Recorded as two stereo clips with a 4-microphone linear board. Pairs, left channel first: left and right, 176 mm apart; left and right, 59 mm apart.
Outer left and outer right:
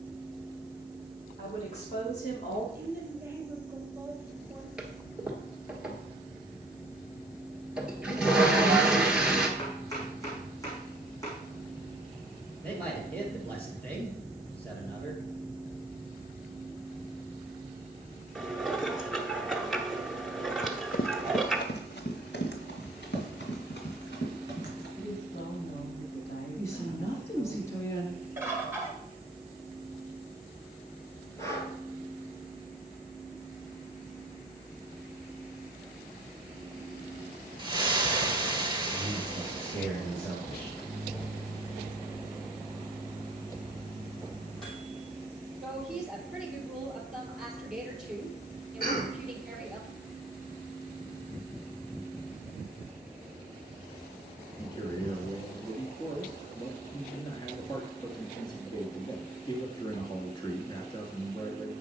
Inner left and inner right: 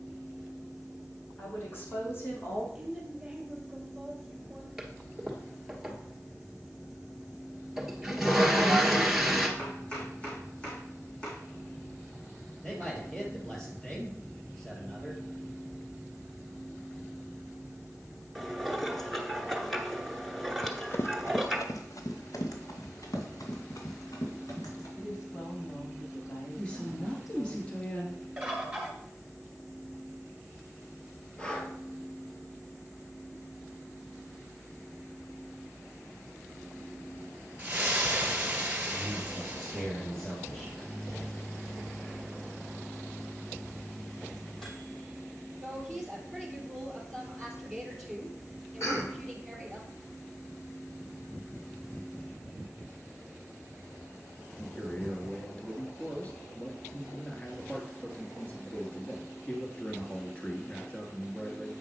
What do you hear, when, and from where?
1.4 s a woman speaking: 35° left (ahead or behind), 5 m; by 2.6 s 45° left (ahead or behind), 4.5 m
2.8 s a woman speaking: 15° right (ahead or behind), 2.5 m
4.8 s a toilet flushing: 5° right (ahead or behind), 1.3 m
9.6 s chopping: 20° left (ahead or behind), 4 m
12.6 s a man speaking: 10° left (ahead or behind), 2.5 m
18.4 s dishes clattering: centre (ahead or behind), 0.9 m
20.6 s running footsteps: 20° left (ahead or behind), 0.6 m; by 24.9 s 75° left (ahead or behind), 4.5 m
25.0 s a woman speaking: 65° left (ahead or behind), 3.5 m
26.6 s a woman speaking: 15° left (ahead or behind), 1.9 m
28.4 s a bird: 15° right (ahead or behind), 2 m
31.4 s breathing: 15° left (ahead or behind), 1.3 m
37.6 s a splash: 25° right (ahead or behind), 1.1 m
38.9 s a man speaking: 5° left (ahead or behind), 1.9 m
40.6 s a microwave: centre (ahead or behind), 3.5 m
45.6 s a woman speaking: 5° right (ahead or behind), 2 m
48.8 s a cough: 55° left (ahead or behind), 3 m
54.6 s a man speaking: 25° left (ahead or behind), 1.4 m